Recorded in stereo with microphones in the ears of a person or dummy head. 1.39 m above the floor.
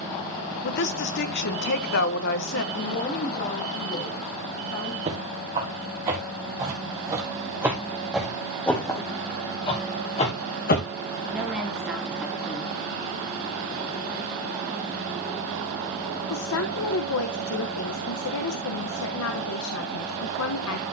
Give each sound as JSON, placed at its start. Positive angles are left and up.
{"t": 0.6, "sound": "a woman speaking", "side_deg": 60, "distance_m": 0.9}
{"t": 2.7, "sound": "a woman speaking", "side_deg": 50, "distance_m": 3.0}
{"t": 5.1, "sound": "footsteps", "side_deg": -35, "distance_m": 3.5}
{"t": 11.3, "sound": "a woman speaking", "side_deg": -5, "distance_m": 2.5}
{"t": 16.3, "sound": "a woman speaking", "side_deg": 85, "distance_m": 0.9}